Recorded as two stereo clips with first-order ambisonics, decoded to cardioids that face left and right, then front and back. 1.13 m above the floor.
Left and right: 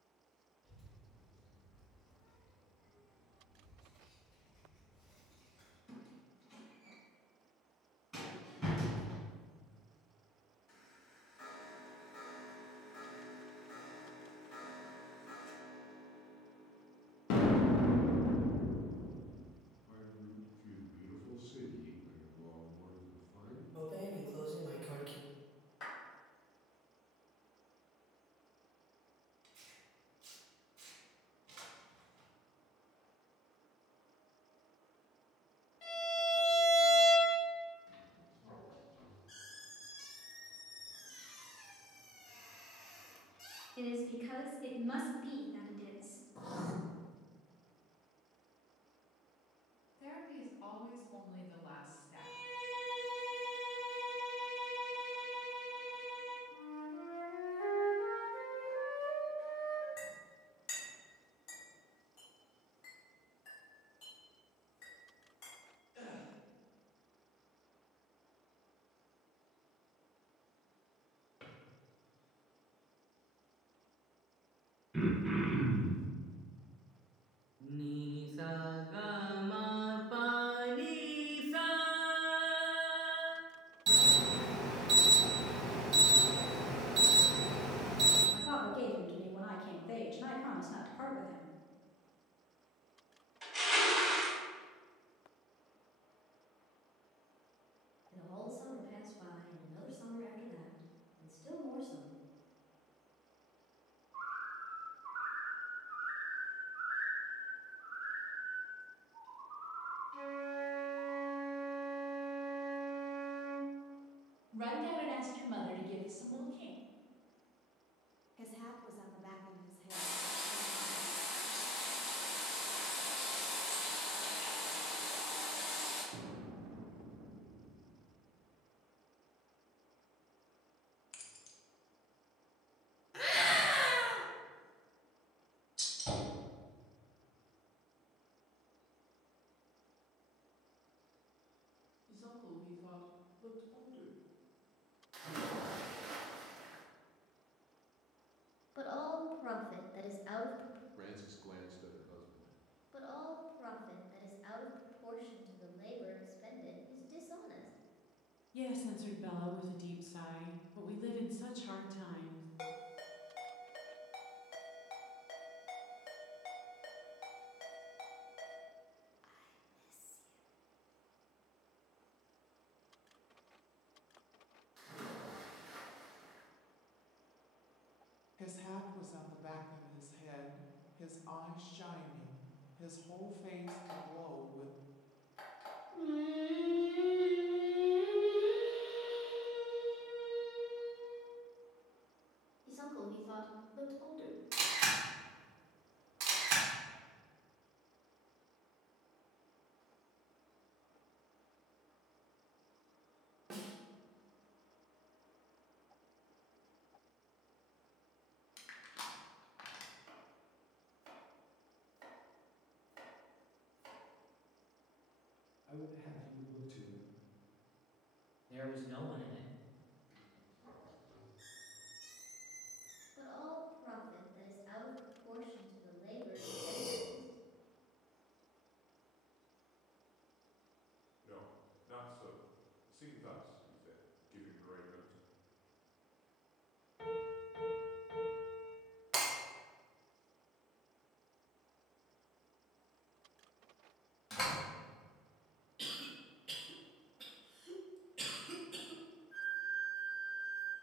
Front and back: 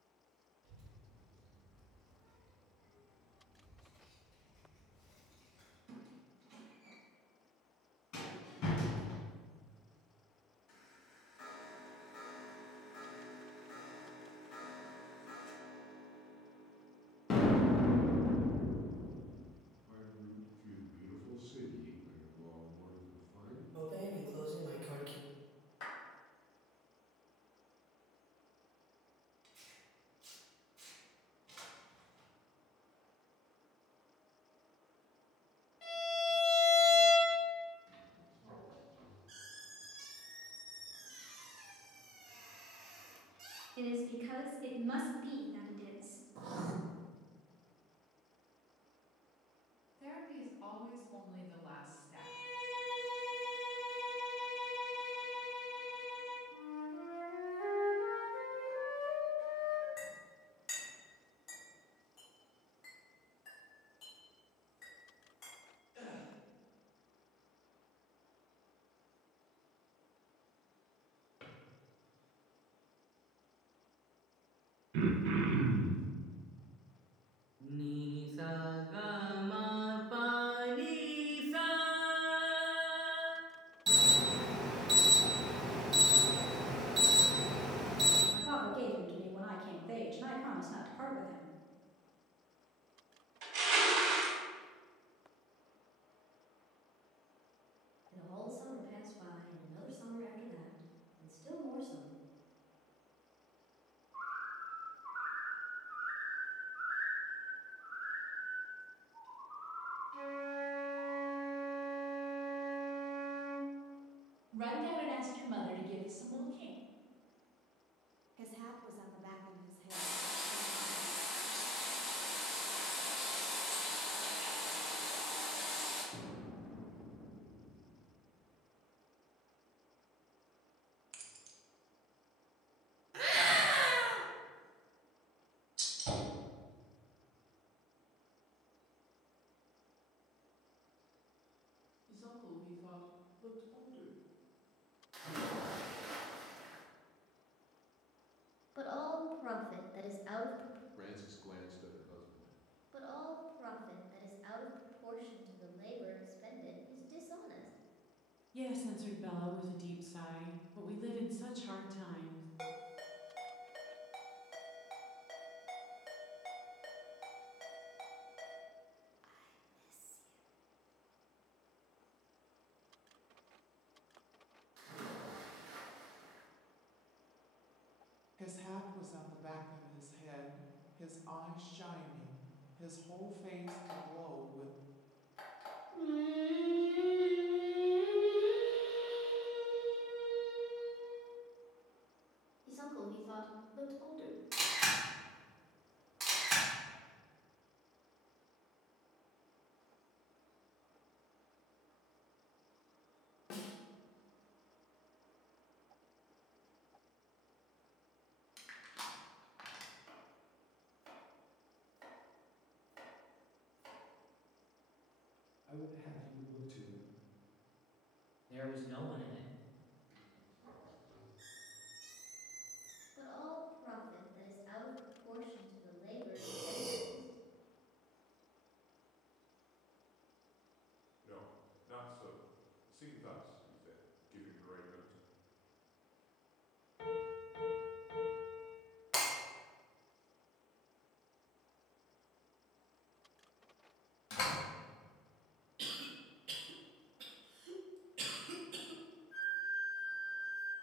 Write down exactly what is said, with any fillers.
Opening and closing my card key. It is because it must be that it is. Therapy is always only the last step. Ni sa ga ma pa ni sa. My father gave him to me when I came of age, and I promised not to part with him. And all the summer passed by, and another summer after that, and still more so. Run down and ask your mother to give you some milking. His hat was on the back of his head. His uncle, he thought, looked older. But all profit that is out of Francis glanced at her husband. But all profit that is out of proportion to the labor expended is dishonest. Yes, answered Bella with a deep sigh, but we live in such hard times. His hat was on the back of his head, his eyes shining, his whole face aglow with his uncle, he thought, looked older. I would have you look to it. There was no one in it. But all profit that is out of proportion to the labor is dishonest. No, not so. See thus, he said, giving her a note.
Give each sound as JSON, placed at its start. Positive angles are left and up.
{"t": 0.6, "sound": "a child speaking", "azimuth_deg": -175, "distance_m": 1.5}
{"t": 5.9, "sound": "a squeak", "azimuth_deg": 150, "distance_m": 1.3}
{"t": 8.1, "sound": "a rattle", "azimuth_deg": 0, "distance_m": 1.6}
{"t": 10.7, "sound": "a chime", "azimuth_deg": 50, "distance_m": 2.0}
{"t": 17.3, "sound": "an explosion", "azimuth_deg": 65, "distance_m": 0.8}
{"t": 19.9, "sound": "a man speaking", "azimuth_deg": 90, "distance_m": 1.4}
{"t": 23.8, "sound": "keys jangling", "azimuth_deg": 180, "distance_m": 1.4}
{"t": 25.8, "sound": "a clap", "azimuth_deg": 30, "distance_m": 1.7}
{"t": 29.4, "sound": "tearing paper", "azimuth_deg": -110, "distance_m": 1.5}
{"t": 35.8, "sound": "a violin", "azimuth_deg": 55, "distance_m": 1.8}
{"t": 37.9, "sound": "a squeak", "azimuth_deg": 145, "distance_m": 1.0}
{"t": 43.8, "sound": "a woman speaking", "azimuth_deg": 165, "distance_m": 1.2}
{"t": 46.4, "sound": "writing", "azimuth_deg": 155, "distance_m": 0.6}
{"t": 50.0, "sound": "a woman speaking", "azimuth_deg": 75, "distance_m": 1.6}
{"t": 52.2, "sound": "a violin", "azimuth_deg": 40, "distance_m": 0.6}
{"t": 56.5, "sound": "a flute", "azimuth_deg": 45, "distance_m": 2.0}
{"t": 60.0, "sound": "a clink", "azimuth_deg": 60, "distance_m": 1.8}
{"t": 65.9, "sound": "a gasp", "azimuth_deg": 30, "distance_m": 2.0}
{"t": 71.4, "sound": "a drawer", "azimuth_deg": 25, "distance_m": 1.0}
{"t": 74.9, "sound": "throat clearing", "azimuth_deg": -175, "distance_m": 0.5}
{"t": 77.6, "sound": "singing", "azimuth_deg": -130, "distance_m": 0.6}
{"t": 83.9, "sound": "an alarm", "azimuth_deg": -115, "distance_m": 1.7}
{"t": 88.3, "sound": "a woman speaking", "azimuth_deg": 120, "distance_m": 0.7}
{"t": 93.4, "sound": "crushing", "azimuth_deg": 180, "distance_m": 1.5}
{"t": 98.1, "sound": "a woman speaking", "azimuth_deg": 175, "distance_m": 1.5}
{"t": 104.1, "sound": "a bird", "azimuth_deg": -120, "distance_m": 1.4}
{"t": 110.1, "sound": "a flute", "azimuth_deg": -145, "distance_m": 0.8}
{"t": 114.5, "sound": "a woman speaking", "azimuth_deg": -135, "distance_m": 1.3}
{"t": 118.4, "sound": "a woman speaking", "azimuth_deg": 175, "distance_m": 0.8}
{"t": 119.9, "sound": "frying", "azimuth_deg": 75, "distance_m": 1.6}
{"t": 126.1, "sound": "an explosion", "azimuth_deg": -80, "distance_m": 0.6}
{"t": 131.1, "sound": "keys jangling", "azimuth_deg": 140, "distance_m": 0.5}
{"t": 133.1, "sound": "a scream", "azimuth_deg": 165, "distance_m": 1.0}
{"t": 135.8, "sound": "a gunshot", "azimuth_deg": 180, "distance_m": 1.7}
{"t": 142.1, "sound": "a woman speaking", "azimuth_deg": 60, "distance_m": 1.8}
{"t": 145.1, "sound": "a splash", "azimuth_deg": -115, "distance_m": 0.7}
{"t": 148.8, "sound": "a woman speaking", "azimuth_deg": 60, "distance_m": 0.6}
{"t": 151.0, "sound": "a man speaking", "azimuth_deg": -65, "distance_m": 0.8}
{"t": 152.9, "sound": "a woman speaking", "azimuth_deg": 155, "distance_m": 0.8}
{"t": 158.5, "sound": "a woman speaking", "azimuth_deg": 80, "distance_m": 0.7}
{"t": 162.6, "sound": "a ringtone", "azimuth_deg": 90, "distance_m": 0.7}
{"t": 169.2, "sound": "whispering", "azimuth_deg": 140, "distance_m": 0.6}
{"t": 174.8, "sound": "a splash", "azimuth_deg": -165, "distance_m": 0.8}
{"t": 178.4, "sound": "a woman speaking", "azimuth_deg": 100, "distance_m": 0.6}
{"t": 183.7, "sound": "an alarm clock", "azimuth_deg": 50, "distance_m": 1.6}
{"t": 185.9, "sound": "singing", "azimuth_deg": 180, "distance_m": 1.4}
{"t": 192.7, "sound": "a woman speaking", "azimuth_deg": 60, "distance_m": 1.6}
{"t": 194.5, "sound": "a camera shutter", "azimuth_deg": -105, "distance_m": 0.9}
{"t": 203.5, "sound": "a snare drum", "azimuth_deg": -25, "distance_m": 0.7}
{"t": 208.6, "sound": "crushing", "azimuth_deg": 85, "distance_m": 0.8}
{"t": 210.1, "sound": "chopping", "azimuth_deg": -125, "distance_m": 1.4}
{"t": 215.7, "sound": "a man speaking", "azimuth_deg": 45, "distance_m": 1.7}
{"t": 218.5, "sound": "a man speaking", "azimuth_deg": 35, "distance_m": 1.9}
{"t": 220.1, "sound": "a squeak", "azimuth_deg": 170, "distance_m": 1.2}
{"t": 223.2, "sound": "a woman speaking", "azimuth_deg": 40, "distance_m": 1.6}
{"t": 226.3, "sound": "breathing", "azimuth_deg": 120, "distance_m": 0.7}
{"t": 231.2, "sound": "a man speaking", "azimuth_deg": 40, "distance_m": 1.0}
{"t": 237.0, "sound": "a piano", "azimuth_deg": 15, "distance_m": 0.9}
{"t": 239.1, "sound": "breaking glass", "azimuth_deg": -55, "distance_m": 1.2}
{"t": 244.3, "sound": "a door slam", "azimuth_deg": 10, "distance_m": 1.4}
{"t": 245.8, "sound": "a cough", "azimuth_deg": -165, "distance_m": 1.0}
{"t": 249.3, "sound": "a flute", "azimuth_deg": 40, "distance_m": 1.9}